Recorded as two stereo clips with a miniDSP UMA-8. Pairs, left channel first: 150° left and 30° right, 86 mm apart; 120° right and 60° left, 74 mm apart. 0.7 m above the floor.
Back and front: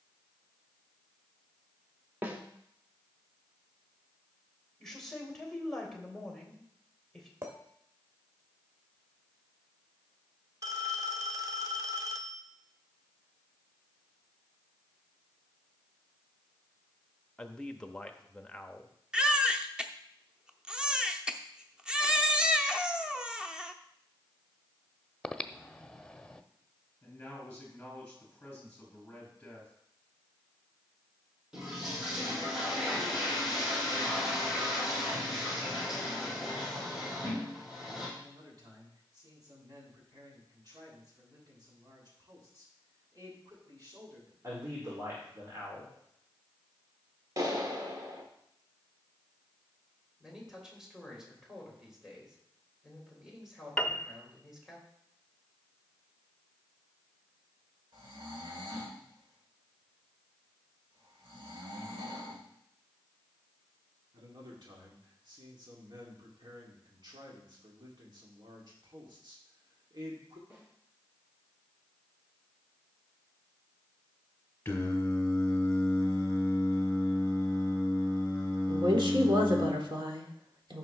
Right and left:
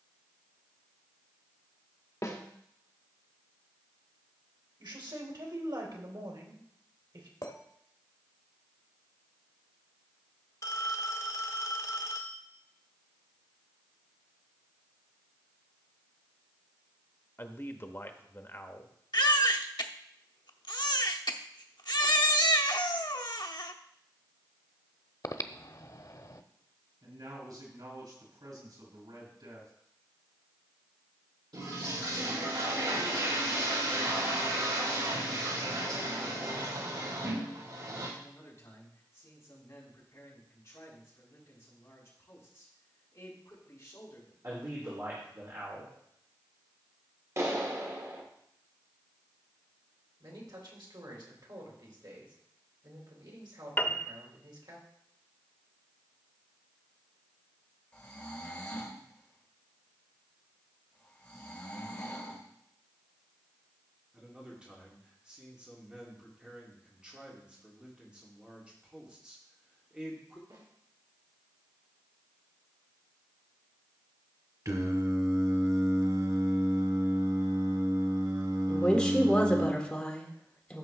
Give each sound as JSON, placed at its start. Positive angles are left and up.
{"t": 2.2, "sound": "a snare drum", "azimuth_deg": -90, "distance_m": 1.3}
{"t": 4.8, "sound": "a woman speaking", "azimuth_deg": 65, "distance_m": 2.5}
{"t": 7.4, "sound": "a clink", "azimuth_deg": -90, "distance_m": 1.3}
{"t": 10.6, "sound": "a phone ringing", "azimuth_deg": -75, "distance_m": 1.0}
{"t": 17.4, "sound": "a man speaking", "azimuth_deg": -140, "distance_m": 0.8}
{"t": 19.1, "sound": "a baby crying", "azimuth_deg": -110, "distance_m": 0.7}
{"t": 25.2, "sound": "breathing", "azimuth_deg": -130, "distance_m": 0.6}
{"t": 27.0, "sound": "a man speaking", "azimuth_deg": 75, "distance_m": 4.5}
{"t": 31.5, "sound": "a toilet flushing", "azimuth_deg": 55, "distance_m": 5.5}
{"t": 38.2, "sound": "a man speaking", "azimuth_deg": -70, "distance_m": 5.5}
{"t": 44.4, "sound": "a man speaking", "azimuth_deg": 15, "distance_m": 2.5}
{"t": 47.4, "sound": "a clap", "azimuth_deg": 15, "distance_m": 1.5}
{"t": 50.2, "sound": "a man speaking", "azimuth_deg": 55, "distance_m": 3.0}
{"t": 53.8, "sound": "a piano", "azimuth_deg": -145, "distance_m": 0.8}
{"t": 57.9, "sound": "snoring", "azimuth_deg": -45, "distance_m": 3.0}
{"t": 64.1, "sound": "a man speaking", "azimuth_deg": -15, "distance_m": 2.0}
{"t": 70.5, "sound": "a snare drum", "azimuth_deg": 45, "distance_m": 5.0}
{"t": 74.7, "sound": "singing", "azimuth_deg": 90, "distance_m": 1.7}
{"t": 78.7, "sound": "a woman speaking", "azimuth_deg": -45, "distance_m": 1.8}